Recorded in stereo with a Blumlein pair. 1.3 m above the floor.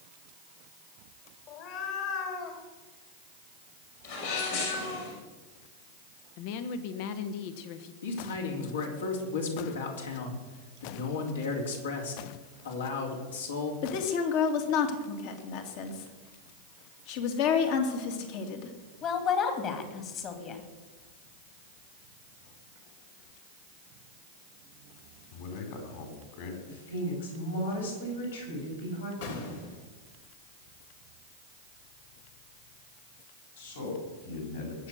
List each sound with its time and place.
1.5 s a cat meowing: 40° left, 2.5 m; by 5.0 s 50° left, 4.5 m
4.0 s a sneeze: 70° left, 5 m
6.4 s a woman speaking: 45° left, 1.3 m
8.0 s a man speaking: 65° left, 3.5 m
13.8 s a woman speaking: 45° left, 2.5 m
19.0 s a woman speaking: 30° left, 2.5 m
25.3 s a man speaking: 50° left, 4 m
26.7 s a woman speaking: 70° left, 7 m
29.2 s an explosion: 60° left, 2.5 m
33.6 s a man speaking: 70° left, 6.5 m